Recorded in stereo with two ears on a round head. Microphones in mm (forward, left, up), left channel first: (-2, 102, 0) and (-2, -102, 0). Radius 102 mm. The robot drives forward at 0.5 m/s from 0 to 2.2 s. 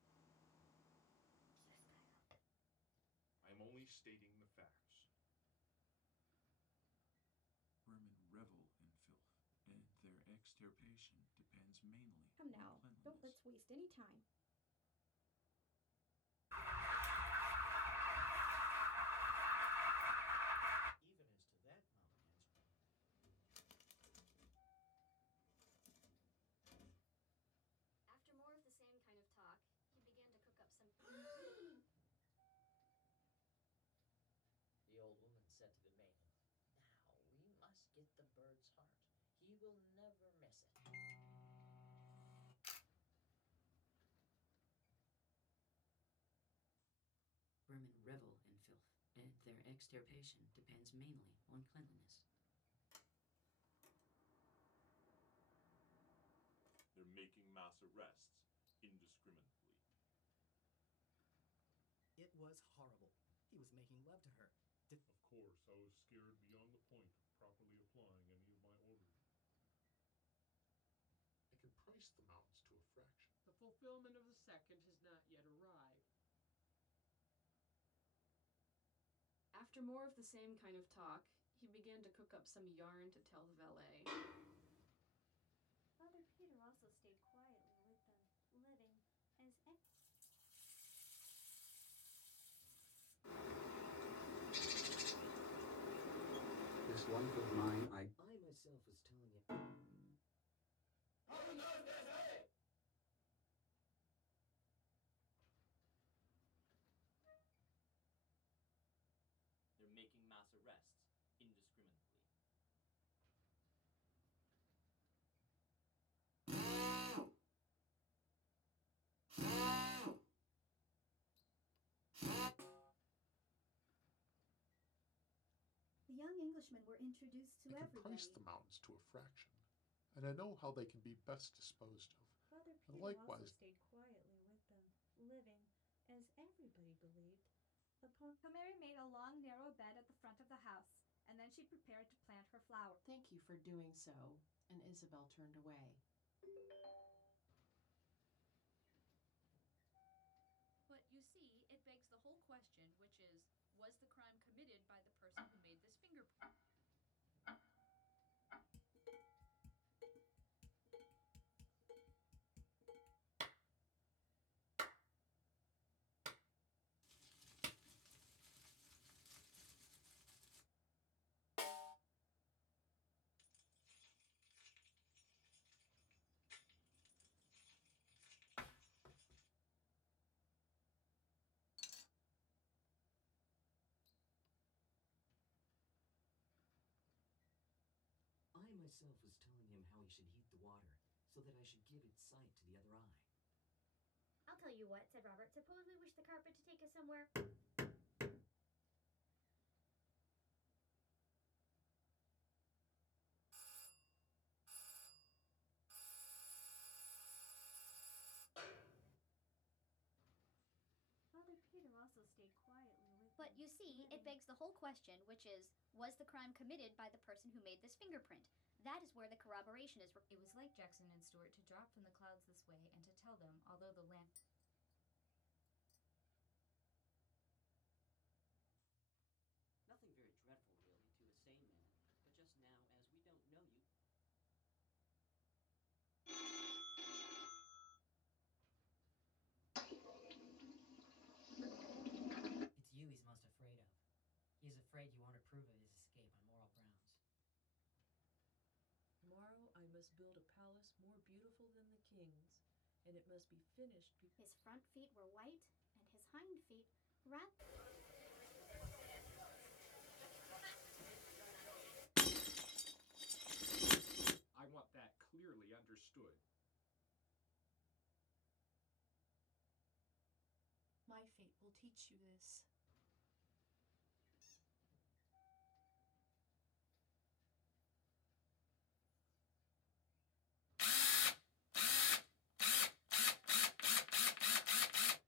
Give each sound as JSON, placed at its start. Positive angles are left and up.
{"t": 1.6, "sound": "whispering", "side_deg": -20, "distance_m": 1.4}
{"t": 3.4, "sound": "a man speaking", "side_deg": 40, "distance_m": 1.5}
{"t": 7.9, "sound": "a man speaking", "side_deg": 85, "distance_m": 1.2}
{"t": 12.4, "sound": "a woman speaking", "side_deg": -25, "distance_m": 0.7}
{"t": 16.5, "sound": "an alarm", "side_deg": -10, "distance_m": 0.9}
{"t": 21.0, "sound": "a man speaking", "side_deg": 50, "distance_m": 2.5}
{"t": 22.6, "sound": "a cupboard door", "side_deg": 35, "distance_m": 0.7}
{"t": 28.1, "sound": "a woman speaking", "side_deg": 40, "distance_m": 2.5}
{"t": 31.0, "sound": "breathing", "side_deg": -10, "distance_m": 1.0}
{"t": 34.9, "sound": "a man speaking", "side_deg": 50, "distance_m": 2.5}
{"t": 40.8, "sound": "a microwave", "side_deg": 45, "distance_m": 0.8}
{"t": 42.6, "sound": "a camera shutter", "side_deg": 25, "distance_m": 0.8}
{"t": 47.7, "sound": "a man speaking", "side_deg": 50, "distance_m": 1.3}
{"t": 52.9, "sound": "a sliding door", "side_deg": 15, "distance_m": 1.1}
{"t": 57.0, "sound": "a man speaking", "side_deg": 25, "distance_m": 1.3}
{"t": 62.2, "sound": "a man speaking", "side_deg": 70, "distance_m": 0.7}
{"t": 65.1, "sound": "a man speaking", "side_deg": 55, "distance_m": 0.8}
{"t": 71.5, "sound": "a man speaking", "side_deg": 40, "distance_m": 2.5}
{"t": 73.5, "sound": "a woman speaking", "side_deg": 75, "distance_m": 1.9}
{"t": 79.5, "sound": "a woman speaking", "side_deg": -5, "distance_m": 1.5}
{"t": 84.1, "sound": "a snare drum", "side_deg": -5, "distance_m": 1.1}
{"t": 86.0, "sound": "a woman speaking", "side_deg": 20, "distance_m": 2.5}
{"t": 89.8, "sound": "a running tap", "side_deg": 10, "distance_m": 2.0}
{"t": 93.2, "sound": "a bird", "side_deg": 75, "distance_m": 2.0}
{"t": 96.9, "sound": "a man speaking", "side_deg": 40, "distance_m": 2.0}
{"t": 98.2, "sound": "a man speaking", "side_deg": 35, "distance_m": 2.5}
{"t": 99.5, "sound": "a piano", "side_deg": -15, "distance_m": 1.4}
{"t": 101.3, "sound": "a shout", "side_deg": 60, "distance_m": 2.5}
{"t": 107.2, "sound": "a flute", "side_deg": 35, "distance_m": 0.8}
{"t": 109.8, "sound": "a man speaking", "side_deg": 25, "distance_m": 1.6}
{"t": 116.5, "sound": "a drill", "side_deg": -25, "distance_m": 1.1}
{"t": 122.6, "sound": "a snare drum", "side_deg": -10, "distance_m": 0.5}
{"t": 126.1, "sound": "a woman speaking", "side_deg": -15, "distance_m": 1.6}
{"t": 127.7, "sound": "a man speaking", "side_deg": 20, "distance_m": 0.5}
{"t": 132.5, "sound": "a woman speaking", "side_deg": -30, "distance_m": 1.8}
{"t": 138.4, "sound": "a woman speaking", "side_deg": 50, "distance_m": 0.7}
{"t": 143.1, "sound": "a woman speaking", "side_deg": 15, "distance_m": 1.1}
{"t": 146.4, "sound": "a ringtone", "side_deg": 60, "distance_m": 1.4}
{"t": 150.9, "sound": "a woman speaking", "side_deg": -50, "distance_m": 0.5}
{"t": 155.4, "sound": "ticking", "side_deg": 60, "distance_m": 1.5}
{"t": 158.7, "sound": "dishes clattering", "side_deg": 85, "distance_m": 1.7}
{"t": 163.4, "sound": "a clap", "side_deg": -35, "distance_m": 0.8}
{"t": 167.0, "sound": "crumpling", "side_deg": 0, "distance_m": 1.0}
{"t": 171.6, "sound": "a snare drum", "side_deg": 30, "distance_m": 1.1}
{"t": 173.4, "sound": "keys jangling", "side_deg": 45, "distance_m": 2.0}
{"t": 178.6, "sound": "a door slam", "side_deg": 10, "distance_m": 1.4}
{"t": 181.8, "sound": "a dropped coin", "side_deg": 25, "distance_m": 0.5}
{"t": 188.5, "sound": "a man speaking", "side_deg": 40, "distance_m": 2.5}
{"t": 194.5, "sound": "a woman speaking", "side_deg": -40, "distance_m": 0.5}
{"t": 197.3, "sound": "hammering", "side_deg": -10, "distance_m": 1.0}
{"t": 203.5, "sound": "a doorbell", "side_deg": -30, "distance_m": 0.8}
{"t": 208.6, "sound": "a snare drum", "side_deg": 30, "distance_m": 2.5}
{"t": 211.3, "sound": "a woman speaking", "side_deg": 25, "distance_m": 1.8}
{"t": 213.4, "sound": "a woman speaking", "side_deg": 0, "distance_m": 0.7}
{"t": 220.3, "sound": "a woman speaking", "side_deg": 70, "distance_m": 1.3}
{"t": 224.3, "sound": "tapping", "side_deg": 80, "distance_m": 0.6}
{"t": 229.9, "sound": "a man speaking", "side_deg": 45, "distance_m": 1.4}
{"t": 236.3, "sound": "a phone ringing", "side_deg": 35, "distance_m": 1.1}
{"t": 239.8, "sound": "a toilet flushing", "side_deg": 75, "distance_m": 1.8}
{"t": 242.8, "sound": "a man speaking", "side_deg": 40, "distance_m": 3.0}
{"t": 249.2, "sound": "a woman speaking", "side_deg": -50, "distance_m": 0.7}
{"t": 254.4, "sound": "a woman speaking", "side_deg": 10, "distance_m": 0.9}
{"t": 257.6, "sound": "frying", "side_deg": 50, "distance_m": 2.5}
{"t": 262.2, "sound": "breaking glass", "side_deg": 5, "distance_m": 0.6}
{"t": 264.5, "sound": "a man speaking", "side_deg": 70, "distance_m": 1.9}
{"t": 271.1, "sound": "a woman speaking", "side_deg": -30, "distance_m": 0.8}
{"t": 274.4, "sound": "a squeak", "side_deg": 60, "distance_m": 1.5}
{"t": 280.8, "sound": "a drill", "side_deg": 65, "distance_m": 1.0}